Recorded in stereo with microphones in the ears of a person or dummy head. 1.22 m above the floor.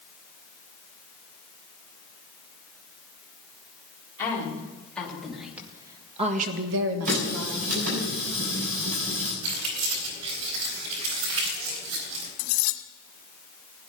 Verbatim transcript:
And, added the knight, I shall be very much obliged.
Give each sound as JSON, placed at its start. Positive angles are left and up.
{"t": 4.2, "sound": "a woman speaking", "side_deg": 15, "distance_m": 4.0}
{"t": 7.0, "sound": "a running tap", "side_deg": -45, "distance_m": 6.0}
{"t": 9.4, "sound": "keys jangling", "side_deg": -85, "distance_m": 4.0}
{"t": 12.4, "sound": "cutlery clinking", "side_deg": 80, "distance_m": 1.5}